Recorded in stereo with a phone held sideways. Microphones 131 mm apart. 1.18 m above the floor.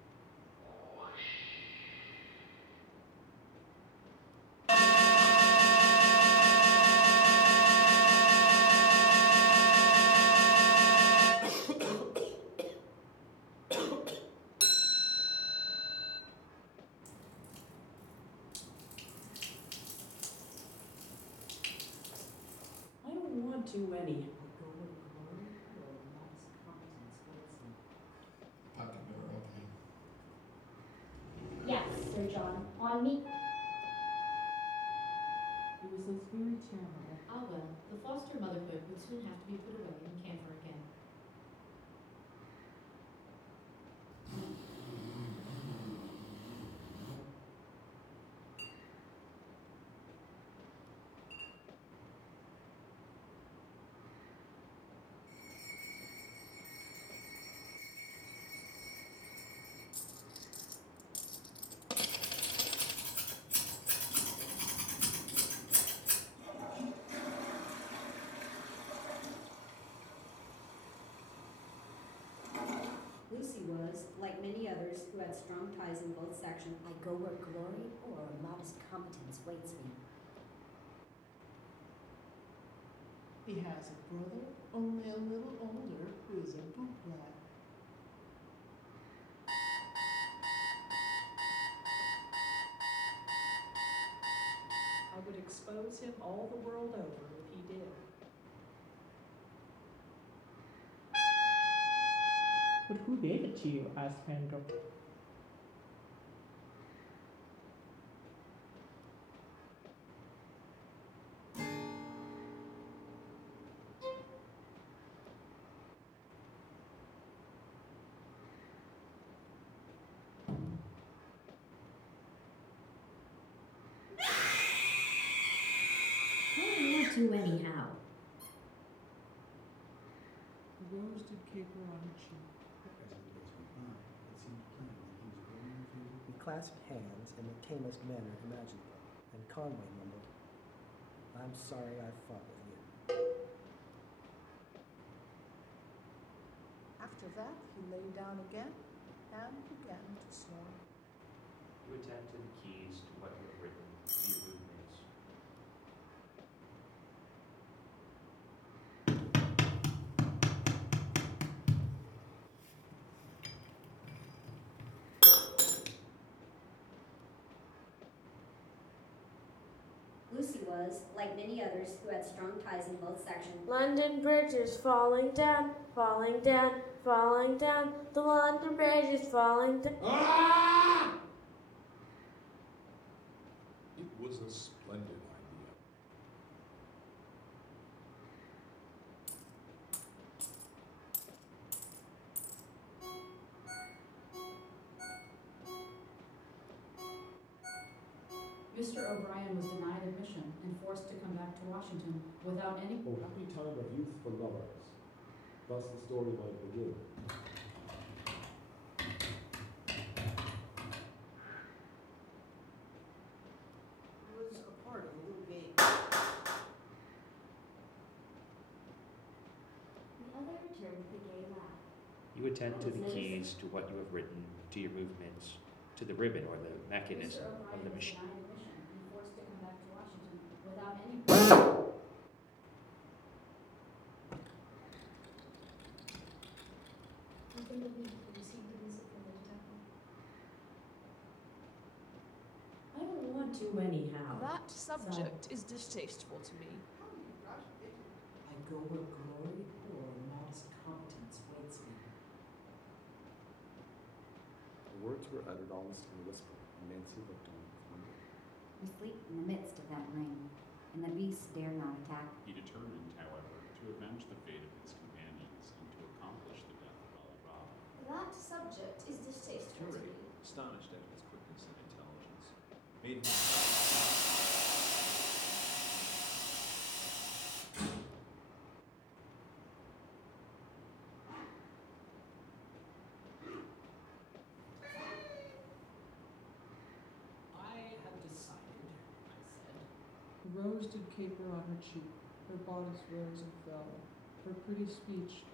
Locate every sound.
0.6 s a whoosh: 35° right (ahead or behind), 2 m
4.7 s an alarm: 55° left (ahead or behind), 1.4 m
11.4 s a cough: 15° right (ahead or behind), 1.3 m
14.6 s a chime: 35° left (ahead or behind), 1.2 m
17.1 s dripping: 15° right (ahead or behind), 2.5 m
23.0 s a woman speaking: 40° left (ahead or behind), 3 m
24.4 s a woman speaking: 5° left (ahead or behind), 1.2 m
28.1 s a sliding door: 75° left (ahead or behind), 1.1 m
31.6 s a woman speaking: 55° left (ahead or behind), 1.6 m
33.2 s a trumpet: 35° left (ahead or behind), 4 m
35.8 s a woman speaking: 20° left (ahead or behind), 1.2 m
37.3 s a woman speaking: 55° left (ahead or behind), 3.5 m
44.1 s a zipper: 45° left (ahead or behind), 4 m
48.6 s a clink: 55° left (ahead or behind), 4 m
55.3 s a bell: 25° left (ahead or behind), 3 m
59.9 s a dropped coin: 40° left (ahead or behind), 0.6 m
62.0 s scissors: 15° left (ahead or behind), 5 m
66.4 s a toilet flushing: 55° right (ahead or behind), 1.7 m
73.3 s a woman speaking: 60° left (ahead or behind), 1.2 m
76.8 s a woman speaking: 25° right (ahead or behind), 1.9 m
83.5 s a woman speaking: 65° left (ahead or behind), 1.5 m
89.5 s an alarm clock: 30° right (ahead or behind), 2 m
95.1 s a woman speaking: 10° right (ahead or behind), 2 m
101.1 s a trumpet: 5° right (ahead or behind), 2.0 m
102.9 s a woman speaking: 40° right (ahead or behind), 0.6 m
104.7 s a cowbell: 85° left, 1.1 m
111.5 s a guitar: 20° right (ahead or behind), 1.2 m
114.0 s a violin: 30° left (ahead or behind), 1.0 m
120.5 s a cupboard door: 80° left, 1.3 m
124.1 s a scream: 10° left (ahead or behind), 4.5 m
126.6 s a woman speaking: 80° left, 1.5 m
128.4 s a squeak: 40° right (ahead or behind), 4.5 m
130.8 s a woman speaking: 60° right (ahead or behind), 1.1 m
133.0 s a man speaking: 50° left (ahead or behind), 1.8 m
136.3 s a man speaking: 15° left (ahead or behind), 0.5 m
143.1 s a cowbell: centre (ahead or behind), 3 m
147.0 s a woman speaking: 20° left (ahead or behind), 0.7 m
151.8 s a man speaking: 5° right (ahead or behind), 4 m
154.1 s a doorbell: 20° left (ahead or behind), 0.9 m
159.1 s hammering: 75° left (ahead or behind), 0.8 m
165.2 s breaking glass: 40° left (ahead or behind), 1.1 m
170.3 s a woman speaking: 5° right (ahead or behind), 4.5 m
173.7 s singing: 25° left (ahead or behind), 0.7 m
180.0 s a scream: 40° left (ahead or behind), 3.5 m
184.0 s a man speaking: 35° right (ahead or behind), 1.0 m
189.3 s a dropped coin: 50° left (ahead or behind), 0.8 m
193.0 s a ringtone: 5° left (ahead or behind), 2.5 m
198.7 s a woman speaking: 30° right (ahead or behind), 3.5 m
203.1 s a man speaking: 55° left (ahead or behind), 1.0 m
207.2 s typing on a keyboard: 25° left (ahead or behind), 2 m
211.3 s breathing: 65° left (ahead or behind), 1.4 m
214.2 s a man speaking: 15° right (ahead or behind), 2 m
215.8 s a clap: 25° right (ahead or behind), 1.3 m
220.2 s a woman speaking: 10° left (ahead or behind), 1.9 m
222.3 s a man speaking: 85° left, 0.7 m
227.1 s a woman speaking: 15° left (ahead or behind), 3 m
231.3 s a drill: 25° right (ahead or behind), 1.1 m
234.3 s typing on a keyboard: 20° left (ahead or behind), 1.0 m
237.5 s a woman speaking: 10° left (ahead or behind), 3.5 m
242.9 s a woman speaking: 30° right (ahead or behind), 3 m
244.3 s a woman speaking: centre (ahead or behind), 0.5 m
246.9 s a woman speaking: 10° right (ahead or behind), 4 m
248.4 s a woman speaking: 65° left (ahead or behind), 2.5 m
254.9 s a man speaking: 15° left (ahead or behind), 0.7 m
258.8 s a woman speaking: 25° right (ahead or behind), 1.6 m
262.4 s a man speaking: 5° left (ahead or behind), 1.7 m
268.0 s a woman speaking: 30° right (ahead or behind), 4.5 m
269.7 s a man speaking: 40° left (ahead or behind), 1.1 m
273.2 s a hiss: 30° left (ahead or behind), 3 m
277.7 s a door slam: 10° right (ahead or behind), 4 m
281.3 s a whoosh: 20° right (ahead or behind), 5 m
284.5 s a cat meowing: 10° left (ahead or behind), 3.5 m
287.5 s a man speaking: 10° left (ahead or behind), 1.7 m
290.4 s a woman speaking: 40° left (ahead or behind), 0.6 m